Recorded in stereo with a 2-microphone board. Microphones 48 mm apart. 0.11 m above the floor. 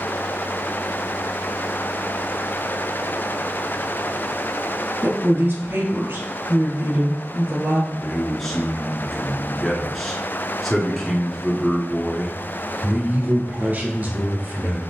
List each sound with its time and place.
5.0 s a woman speaking: 55° right (ahead or behind), 2 m
7.9 s a man speaking: 5° left (ahead or behind), 1.2 m
12.8 s a man speaking: 40° right (ahead or behind), 1.4 m